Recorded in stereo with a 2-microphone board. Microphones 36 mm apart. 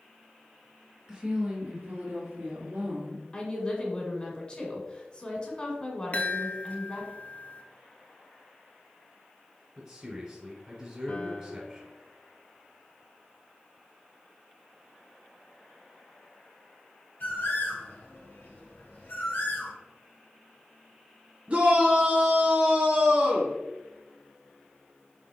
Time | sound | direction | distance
1.1 | a woman speaking | 20° right (ahead or behind) | 2.0 m
3.3 | a woman speaking | 20° left (ahead or behind) | 1.6 m
6.1 | a chime | 40° left (ahead or behind) | 0.8 m
9.8 | a man speaking | 30° right (ahead or behind) | 1.6 m
11.1 | a piano | 40° left (ahead or behind) | 0.9 m
17.2 | a bird | 60° left (ahead or behind) | 2.5 m
21.5 | a shout | 35° right (ahead or behind) | 1.7 m